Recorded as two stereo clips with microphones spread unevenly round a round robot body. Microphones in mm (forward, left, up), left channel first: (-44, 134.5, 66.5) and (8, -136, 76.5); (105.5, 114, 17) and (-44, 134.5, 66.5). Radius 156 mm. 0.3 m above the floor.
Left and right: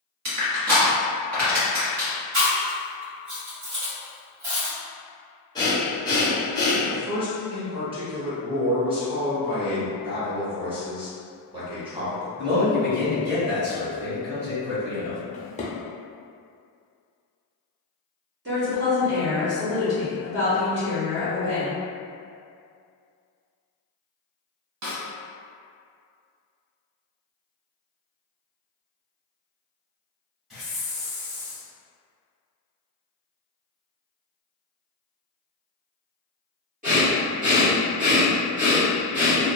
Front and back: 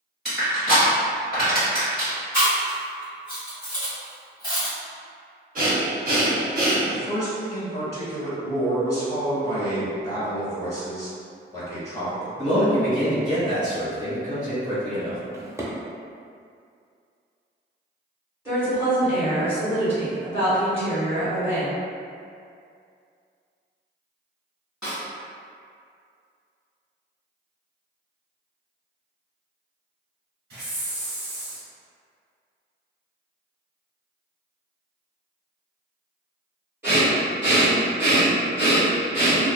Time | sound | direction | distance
0.2 | crushing | 85° right | 1.5 m
2.3 | chewing | 65° right | 1.6 m
5.5 | breathing | 165° left | 1.0 m
6.9 | a man speaking | 15° right | 1.4 m
12.4 | a man speaking | 40° right | 1.5 m
15.3 | a drawer | 80° left | 0.7 m
18.4 | a woman speaking | 90° right | 1.2 m
24.8 | a snare drum | 90° right | 1.0 m
30.5 | a hiss | 170° right | 1.2 m
36.8 | breathing | 90° right | 1.5 m